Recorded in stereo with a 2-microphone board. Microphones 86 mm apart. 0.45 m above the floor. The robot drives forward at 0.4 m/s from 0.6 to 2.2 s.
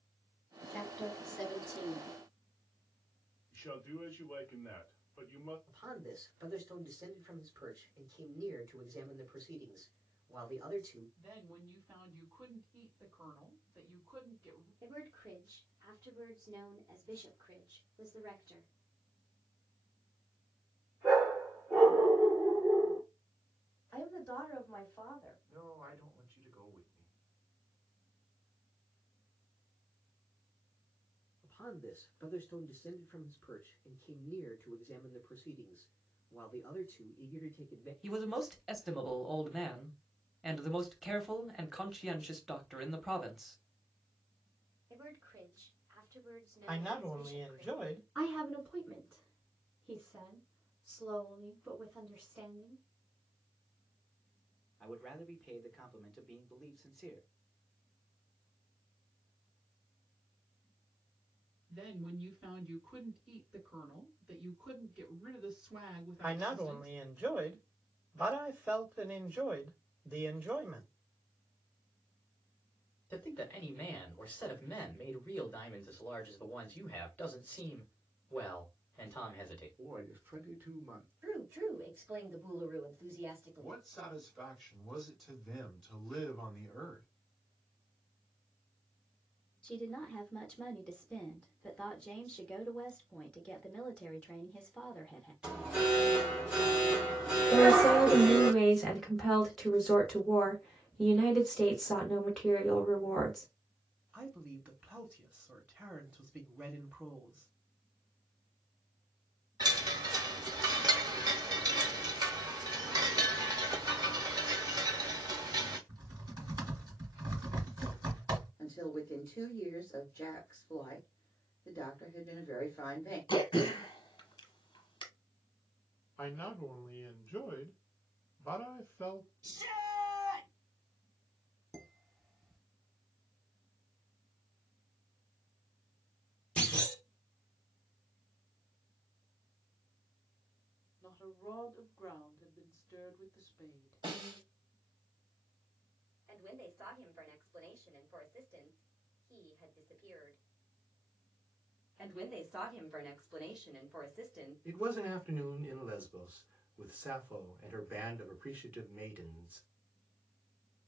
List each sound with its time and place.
0.7 s a woman speaking: 5° left (ahead or behind), 1.3 m
3.5 s a man speaking: 20° left (ahead or behind), 1.4 m
5.7 s a man speaking: 40° right (ahead or behind), 1.2 m
11.2 s a woman speaking: 20° right (ahead or behind), 2.0 m
14.8 s a woman speaking: 40° right (ahead or behind), 1.2 m
21.0 s a dog barking: 30° right (ahead or behind), 2 m
23.9 s a woman speaking: 15° left (ahead or behind), 1.6 m
25.5 s a man speaking: 15° right (ahead or behind), 1.9 m
31.4 s a man speaking: 20° left (ahead or behind), 1.2 m
38.0 s a man speaking: 5° right (ahead or behind), 0.7 m
44.9 s a woman speaking: 40° right (ahead or behind), 1.7 m
46.7 s a man speaking: 10° right (ahead or behind), 1.1 m
48.1 s a woman speaking: centre (ahead or behind), 1.9 m
54.8 s a man speaking: 5° left (ahead or behind), 0.8 m
61.7 s a woman speaking: 10° right (ahead or behind), 2.5 m
66.2 s a man speaking: 25° right (ahead or behind), 1.6 m
73.1 s a man speaking: 20° left (ahead or behind), 1.2 m
79.8 s a man speaking: 25° right (ahead or behind), 0.9 m
81.2 s a woman speaking: 30° right (ahead or behind), 1.6 m
83.6 s a man speaking: centre (ahead or behind), 1.7 m
89.6 s a woman speaking: 10° left (ahead or behind), 0.8 m
95.4 s an alarm: 10° right (ahead or behind), 1.5 m
97.5 s a woman speaking: centre (ahead or behind), 1.0 m
104.1 s a woman speaking: 10° right (ahead or behind), 0.8 m
109.6 s a chime: 50° right (ahead or behind), 0.7 m
115.9 s typing on a keyboard: 50° right (ahead or behind), 1.8 m
118.6 s a woman speaking: 25° left (ahead or behind), 0.9 m
123.3 s throat clearing: 70° left (ahead or behind), 1.0 m
126.2 s a man speaking: 20° left (ahead or behind), 1.0 m
129.4 s a shout: 45° right (ahead or behind), 1.5 m
131.7 s dishes clattering: 5° right (ahead or behind), 0.7 m
136.6 s a clunk: 15° left (ahead or behind), 1.2 m
141.0 s a woman speaking: 30° left (ahead or behind), 1.0 m
144.0 s a snare drum: 70° right (ahead or behind), 1.2 m
146.3 s a woman speaking: 35° right (ahead or behind), 1.9 m
152.0 s a woman speaking: 5° right (ahead or behind), 1.3 m
154.7 s a man speaking: 20° right (ahead or behind), 1.0 m